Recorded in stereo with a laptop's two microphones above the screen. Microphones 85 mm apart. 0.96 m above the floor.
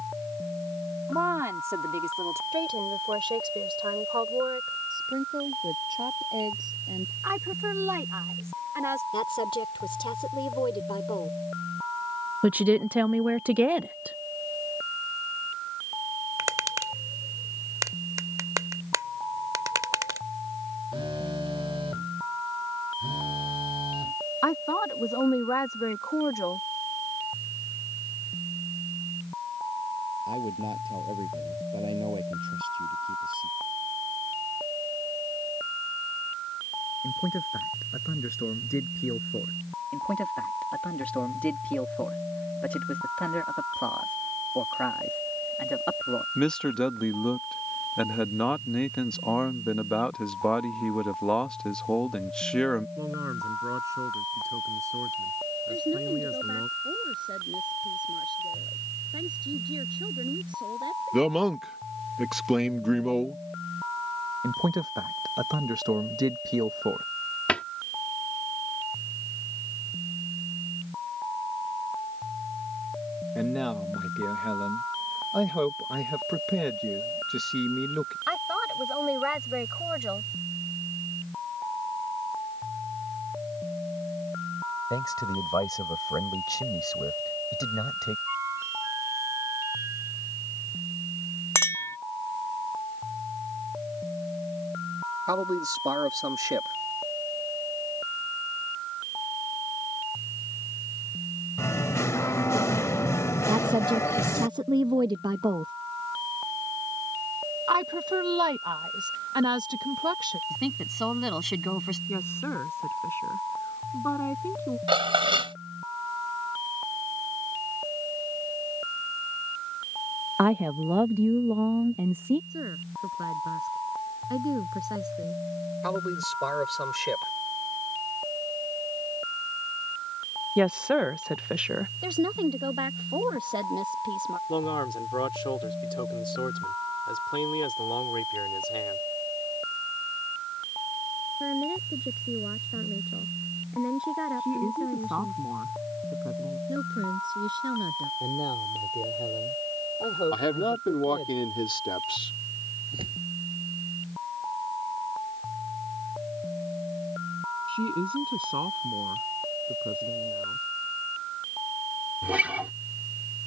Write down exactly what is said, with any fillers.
Come on, said the biggest little Drayton before Shakespeare's time called Warwick. Sprinkle with chopped eggs and... I prefer light eyes, and as that subject was tacitly avoided by both. But you didn't tell me where to get it. I thought it was only raspberry cordial. I would not tell everybody, but I know I can trust you to keep a secret. In point of fact, a thunderstorm did peal forth. In point of fact, a thunderstorm did peal forth, but it was the thunder of applause, or cries, and of uproar. Mister Dudley looked, and had not Nathan's arm been about his body, he would have lost his hold in sheer... Long arms and broad shoulders betoken the swordsman. There's nothing to go back for, said Miss Peasemarsh gaily. Thanks to you dear children, we've sold everything. The monk! Exclaimed Grimaud. In point of fact, a thunderstorm did peal forth. And now, my dear Helen, I hope I have prepared you to see me look. I thought it was only raspberry cordial. Thanks to the advice of a friendly chimney swift, it did not take... Probably the spar of some ship. That subject is tacitly avoided by both. I prefer light eyes, and as to complexion... I think that so little should go for... Yes, sir, said Fisher. But I think you... I have loved you long and see... Sir, replied Busk. I do, precisely. Probably the spar of some ship. Yes, sir, said Fisher. There's nothing to go back for, said Miss Peasemarsh. Long arms and broad shoulders betoken the swordsman, as plainly as the long rapier in his hand. For a minute, the gypsy watched Aunt Rachel, and then she got up she from the sewing machine. She isn't a sophomore, the president. No, Prince, you shall not die. And now, my dear Helen, I hope... I have I not have been prepared. walking in his steps. She isn't a sophomore, the president announced.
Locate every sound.
1.1 s a woman speaking: 35° right (ahead or behind)
2.5 s a woman speaking: 70° right (ahead or behind)
4.9 s a woman speaking: 55° right (ahead or behind)
7.2 s a woman speaking: 35° right (ahead or behind)
9.1 s a woman speaking: 75° left (ahead or behind)
12.4 s a woman speaking: 20° right (ahead or behind)
16.4 s tapping: 40° right (ahead or behind)
20.9 s a phone buzzing: 80° right
24.4 s a woman speaking: 40° left (ahead or behind)
30.3 s a man speaking: 75° right (ahead or behind)
37.0 s a man speaking: 35° left (ahead or behind)
39.9 s a man speaking: 20° left (ahead or behind)
46.4 s a man speaking: 10° left (ahead or behind)
53.0 s a man speaking: 40° right (ahead or behind)
55.7 s a woman speaking: 60° right (ahead or behind)
61.1 s a man speaking: 5° right (ahead or behind)
64.4 s a man speaking: 50° right (ahead or behind)
67.5 s a cupboard door: 15° left (ahead or behind)
73.3 s a man speaking: 5° left (ahead or behind)
78.3 s a woman speaking: 10° right (ahead or behind)
84.9 s a man speaking: 50° left (ahead or behind)
88.3 s a flute: 35° right (ahead or behind)
91.5 s a clink: 30° left (ahead or behind)
95.3 s a man speaking: 45° right (ahead or behind)
101.6 s singing: 35° left (ahead or behind)
103.5 s a woman speaking: 60° right (ahead or behind)
107.7 s a woman speaking: 55° right (ahead or behind)
110.5 s a woman speaking: centre (ahead or behind)
112.1 s a woman speaking: 30° left (ahead or behind)
114.9 s dishes clattering: 85° right
120.4 s a woman speaking: 25° right (ahead or behind)
122.5 s a woman speaking: 50° right (ahead or behind)
125.8 s a man speaking: centre (ahead or behind)
130.6 s a woman speaking: 10° right (ahead or behind)
132.0 s a woman speaking: 60° right (ahead or behind)
134.5 s a man speaking: 70° left (ahead or behind)
141.4 s a woman speaking: 10° right (ahead or behind)
144.4 s a woman speaking: 20° right (ahead or behind)
146.7 s a woman speaking: 60° right (ahead or behind)
148.2 s a man speaking: 75° left (ahead or behind)
150.3 s a man speaking: 70° left (ahead or behind)
152.9 s tearing paper: 80° right
157.7 s a woman speaking: 85° right
162.2 s a guitar: 15° right (ahead or behind)